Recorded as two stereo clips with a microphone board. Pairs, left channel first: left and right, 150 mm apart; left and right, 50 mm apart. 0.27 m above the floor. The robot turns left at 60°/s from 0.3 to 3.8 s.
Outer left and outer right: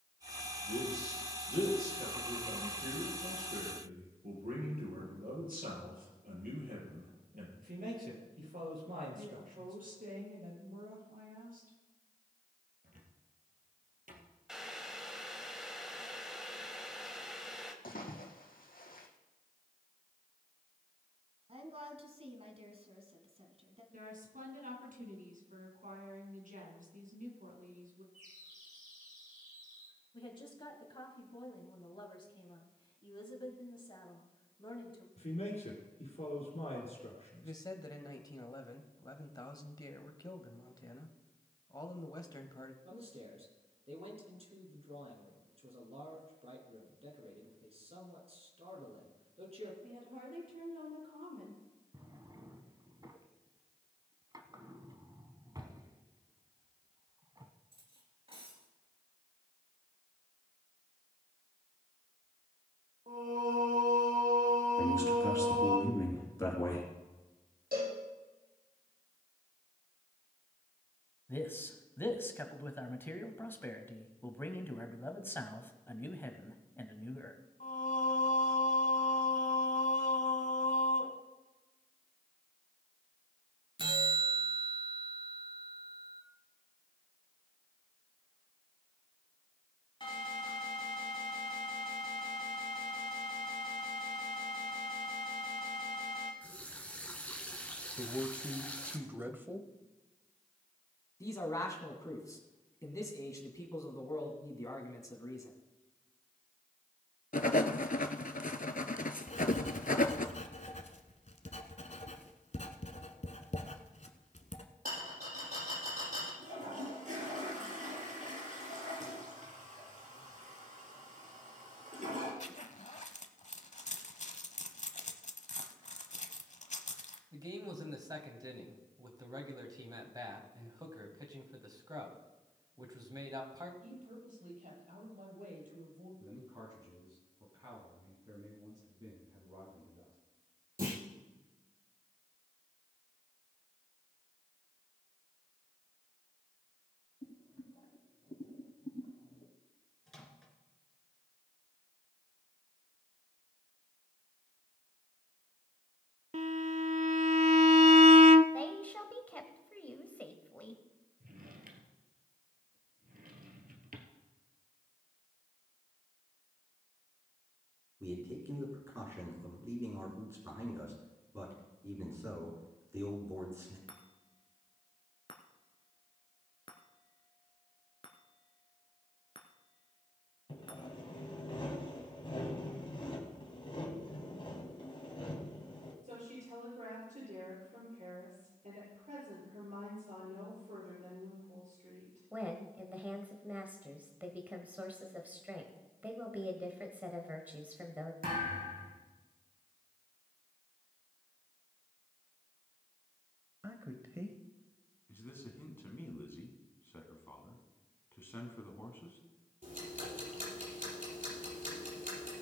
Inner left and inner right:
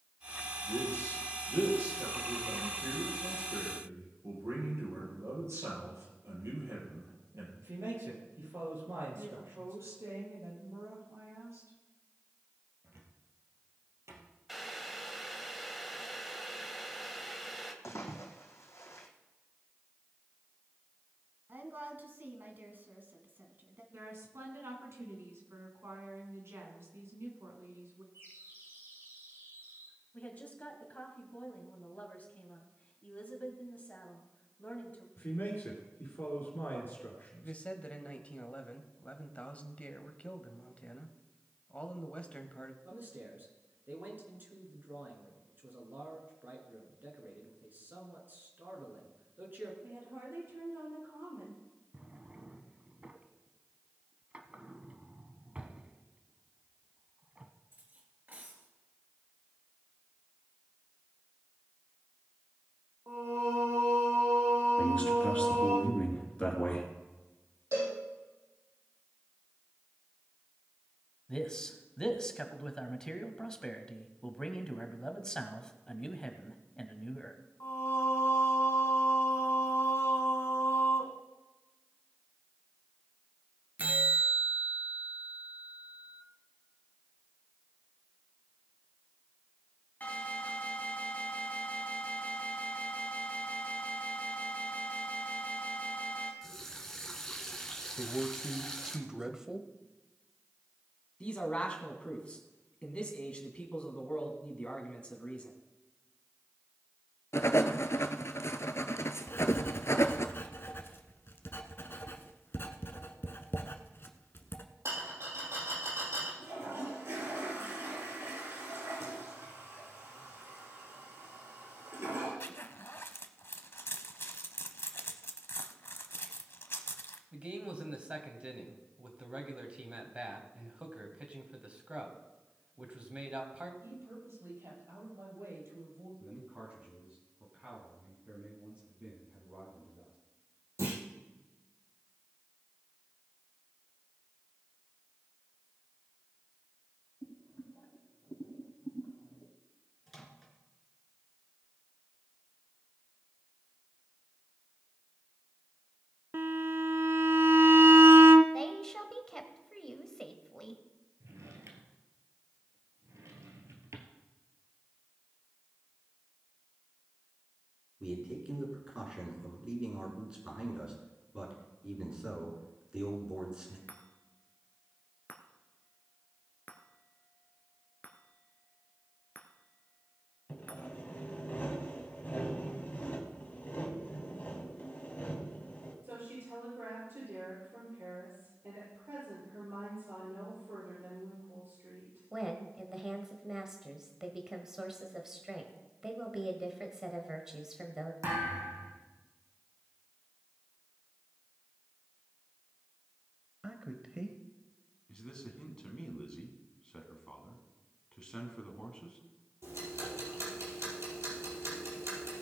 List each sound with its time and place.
0.7 s a man speaking: 95° left, 6 m; by 7.5 s 90° right, 6 m
7.6 s a man speaking: 70° right (ahead or behind), 6 m
9.1 s a woman speaking: 70° right (ahead or behind), 5.5 m
12.8 s a cupboard door: 75° right (ahead or behind), 2.5 m
14.5 s boiling: 5° right (ahead or behind), 1.6 m
17.8 s a splash: 85° left, 2.0 m
21.5 s a woman speaking: 45° right (ahead or behind), 1.9 m
23.9 s a woman speaking: 65° right (ahead or behind), 3 m
28.1 s a bird: 70° right (ahead or behind), 5 m
30.1 s a woman speaking: 35° left (ahead or behind), 2 m
35.2 s a man speaking: 50° left (ahead or behind), 3 m
37.4 s a man speaking: 30° left (ahead or behind), 1.1 m
42.9 s a man speaking: 45° right (ahead or behind), 3.5 m
49.8 s a woman speaking: 80° right, 6 m
51.9 s a drawer: 25° right (ahead or behind), 1.1 m
57.7 s cutlery clinking: 40° right (ahead or behind), 2.5 m
63.1 s singing: 65° right (ahead or behind), 4 m
64.8 s a man speaking: 20° left (ahead or behind), 4 m
67.7 s a cowbell: 85° right, 5 m
71.3 s a man speaking: 15° left (ahead or behind), 1.2 m
77.6 s singing: 65° left (ahead or behind), 1.2 m
83.8 s a bell: 35° right (ahead or behind), 1.0 m
90.0 s an alarm: 35° left (ahead or behind), 3 m
96.4 s a running tap: 10° left (ahead or behind), 1.9 m
98.0 s a man speaking: 15° right (ahead or behind), 1.0 m
101.2 s a man speaking: 25° left (ahead or behind), 2.5 m
107.3 s writing: 75° left (ahead or behind), 0.8 m
109.3 s writing: 55° left (ahead or behind), 1.1 m
114.8 s a rattle: 75° right (ahead or behind), 5.5 m
116.4 s a toilet flushing: 60° right (ahead or behind), 6 m
122.4 s a zipper: 55° left (ahead or behind), 0.9 m
127.3 s a man speaking: 25° right (ahead or behind), 1.9 m
133.8 s a woman speaking: 70° right (ahead or behind), 7 m
136.2 s a man speaking: 30° right (ahead or behind), 3 m
140.8 s a clunk: 75° right (ahead or behind), 5 m
147.2 s boiling: 35° left (ahead or behind), 2.5 m
150.1 s a microwave: 5° left (ahead or behind), 3 m
156.3 s a violin: 55° right (ahead or behind), 0.6 m
158.5 s a woman speaking: 10° left (ahead or behind), 1.2 m
161.2 s a drawer: 85° right, 1.7 m
168.0 s a man speaking: 20° right (ahead or behind), 4 m
173.9 s a chime: 35° left (ahead or behind), 1.4 m
180.5 s sawing: 35° left (ahead or behind), 2 m
186.0 s a woman speaking: 60° right (ahead or behind), 6.5 m
192.3 s a woman speaking: 10° right (ahead or behind), 1.3 m
198.2 s a thud: 85° right, 5.5 m
203.6 s a man speaking: 20° right (ahead or behind), 1.0 m
205.1 s a man speaking: 15° left (ahead or behind), 2.5 m
209.6 s ticking: 70° right (ahead or behind), 5.5 m